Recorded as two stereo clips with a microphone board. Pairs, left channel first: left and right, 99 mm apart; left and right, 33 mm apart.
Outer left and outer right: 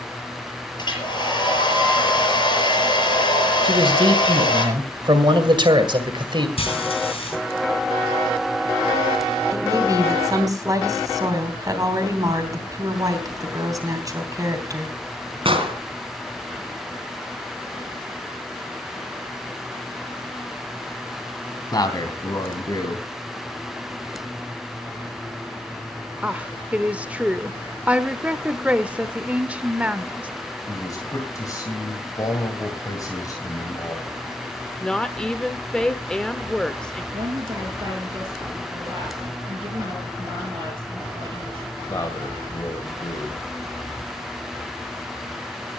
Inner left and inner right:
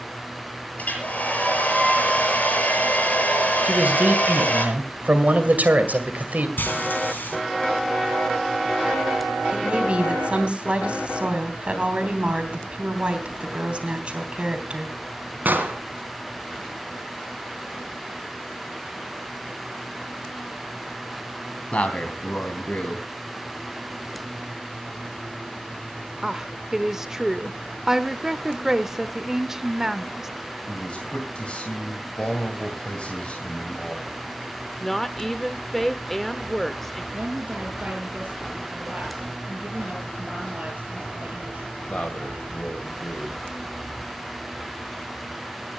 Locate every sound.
0.8 s a hair dryer: 50° left (ahead or behind), 6.5 m
3.6 s a man speaking: 50° right (ahead or behind), 2 m
6.6 s frying: 75° left (ahead or behind), 3.5 m
9.5 s a woman speaking: 35° right (ahead or behind), 3.5 m
15.4 s an explosion: 65° right (ahead or behind), 3.5 m
21.7 s a man speaking: 40° left (ahead or behind), 2.5 m
26.2 s a woman speaking: 15° right (ahead or behind), 0.8 m
30.7 s a man speaking: 35° left (ahead or behind), 2.5 m
34.8 s a woman speaking: 10° left (ahead or behind), 0.9 m
37.1 s a woman speaking: 45° right (ahead or behind), 7 m
41.9 s a man speaking: 40° left (ahead or behind), 2.5 m